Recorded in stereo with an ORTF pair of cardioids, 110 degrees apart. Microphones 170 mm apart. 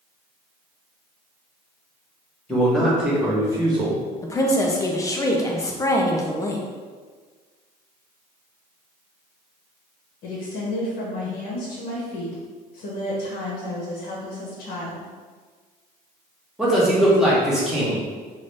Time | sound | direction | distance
2.5 | a man speaking | 5° left | 1.8 m
4.2 | a woman speaking | 20° left | 0.7 m
10.2 | a woman speaking | 65° left | 1.2 m
16.6 | a man speaking | 5° right | 1.6 m